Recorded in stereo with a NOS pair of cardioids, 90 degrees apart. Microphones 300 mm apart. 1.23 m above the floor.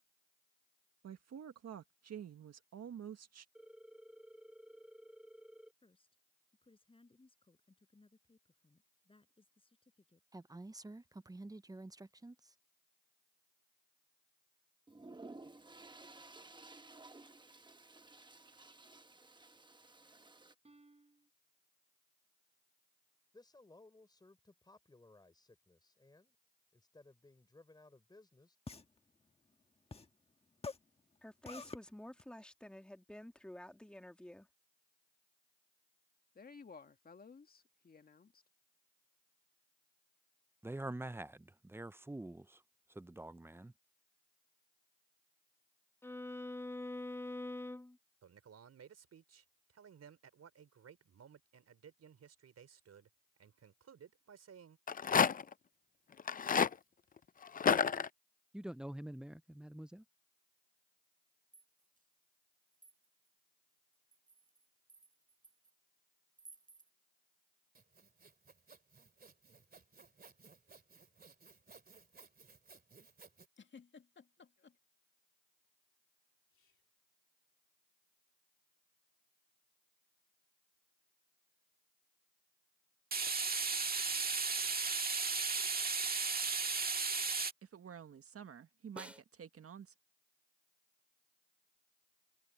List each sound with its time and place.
1.0 s a woman speaking: 55° right
3.5 s a ringtone: 5° right
5.8 s a woman speaking: 15° left
10.3 s a woman speaking: 10° right
14.9 s a toilet flushing: 15° right
20.6 s a piano: 20° right
23.3 s a man speaking: 15° left
28.7 s a pop: 20° left
31.2 s a woman speaking: 5° left
36.4 s a woman speaking: 30° left
40.6 s a man speaking: 10° right
46.0 s a violin: 10° left
48.2 s a man speaking: 55° right
54.9 s a rattle: 25° left
58.5 s a man speaking: 5° right
61.5 s a rattle: 25° right
67.8 s sawing: 30° right
73.6 s a giggle: 35° left
76.5 s whispering: 40° left
83.1 s frying: 30° right
87.6 s a woman speaking: 45° right
89.0 s a snare drum: 5° right